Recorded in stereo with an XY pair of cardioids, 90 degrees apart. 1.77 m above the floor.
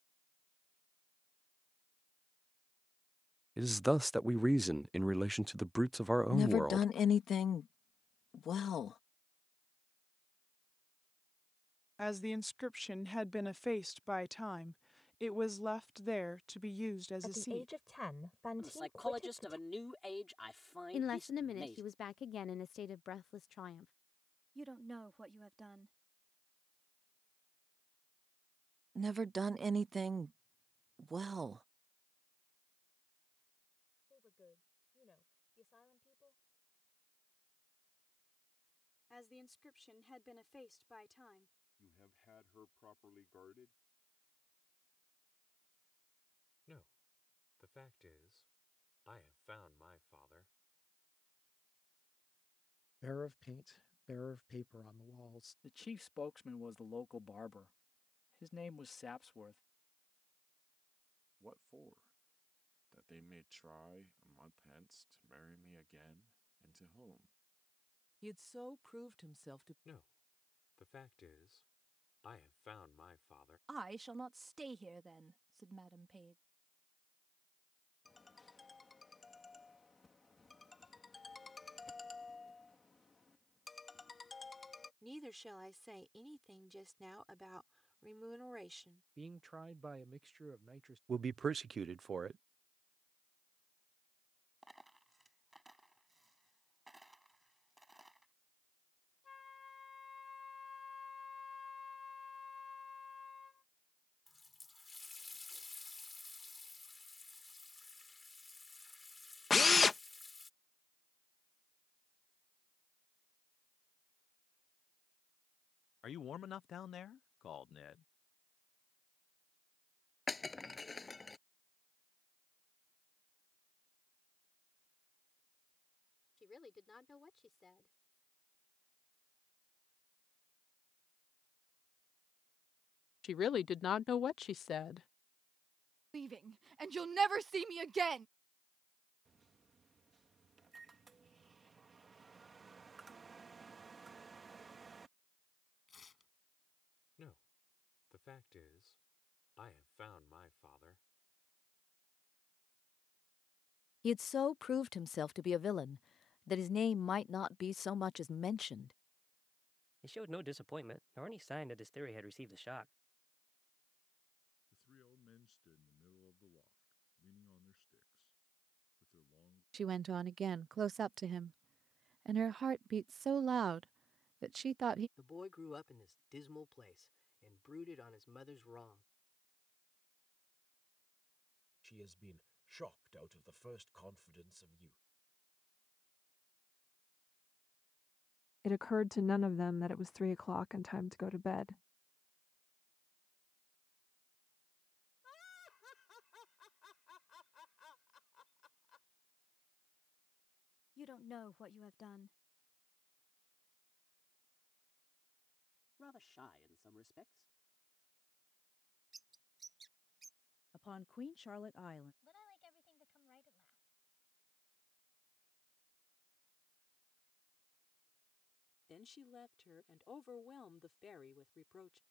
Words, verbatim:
It is thus that we reason in relation to the brutes of our own Never world. Never done anything well. As the inscription had been effaced by time, it was left there to be used as At a seed. At the age of ten, Fantine, the psychologist of a new age, I find In less than a minute, amazing. He was back again in a state of breathless triumph. You don't know what you have done. Never done anything well. They were good. You know, the asylum people. As the inscription had been effaced by time. You have had her properly guarded? No. The fact is, I have found my father. Bearer of paint, bearer of paper on the walls. The chief spokesman was the local barber. His name was Sapsworth. What for? That they may try a month hence to marry me again, and to whom? He had so proved himself to... No. The fact is, I have found my father. I shall not stay here then, said Madame Page. Neither shall I say anything just now about remuneration. Being tried by a mixture of nitrous... will be persecuted for it. Are you warm enough down there? Called Ned. She really did not know what she said. She really did not know what she said. Leaving, and you'll never see me again! No. The fact is, I have found my father. He had so proved himself to be a villain that his name might not be so much as mentioned. He showed no disappointment, nor any sign that his theory had received a shock. The three old men stood in the middle of the loft, leaning on their sticks, with their long... She went on again, close up to him, and her heart beat so loud that she thought he... The boy grew up in this dismal place and brooded on his mother's wrong. She has been shocked out of the first confidence of youth. It occurred to none of them that it was three o'clock and time to go to bed. You don't know what you have done. Rather shy in some respects. Upon Queen Charlotte Island. But I like everything to come right at last. Then she left her and overwhelmed the fairy with reproaches.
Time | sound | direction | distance
3.6 | a man speaking | 5° right | ?
6.3 | a woman speaking | 65° left | ?
12.0 | a woman speaking | 5° left | ?
17.2 | a woman speaking | 15° left | ?
18.6 | a man speaking | 15° left | ?
20.9 | a woman speaking | 65° left | ?
24.6 | a woman speaking | 15° right | ?
28.9 | a woman speaking | 35° right | ?
34.1 | a woman speaking | 35° left | ?
39.1 | a woman speaking | 20° left | ?
41.8 | a man speaking | 55° left | ?
46.7 | a man speaking | 20° left | ?
53.0 | a man speaking | 35° left | ?
55.6 | a man speaking | 40° left | ?
61.4 | a man speaking | 15° right | ?
68.2 | a woman speaking | straight ahead | ?
69.8 | a man speaking | 50° left | ?
73.7 | a woman speaking | 25° right | ?
78.0 | a ringtone | 30° left | ?
85.0 | a woman speaking | 5° right | ?
89.2 | a man speaking | 25° right | ?
91.1 | a man speaking | 45° right | ?
94.6 | a dropped coin | 10° right | ?
99.2 | a flute | 40° left | ?
104.3 | a running tap | 25° left | ?
109.5 | a drill | 35° left | ?
116.0 | a man speaking | 70° left | ?
120.3 | breaking glass | 25° left | ?
126.4 | a woman speaking | 30° left | ?
133.2 | a woman speaking | 65° left | ?
136.1 | a shout | 40° right | ?
139.2 | a microwave | 40° right | ?
145.9 | tearing paper | 40° left | ?
147.2 | a man speaking | 60° left | ?
154.0 | a woman speaking | 60° left | ?
160.0 | a man speaking | straight ahead | ?
164.7 | a man speaking | 65° left | ?
169.7 | a woman speaking | 55° right | ?
175.2 | a man speaking | 35° left | ?
181.8 | a man speaking | 5° right | ?
188.6 | a woman speaking | 40° left | ?
195.2 | laughter | 55° left | ?
201.0 | a woman speaking | 65° left | ?
206.0 | a man speaking | 35° left | ?
209.1 | a bird | 35° right | ?
210.7 | a woman speaking | 40° left | ?
212.2 | a woman speaking | 60° left | ?
218.9 | a woman speaking | 50° left | ?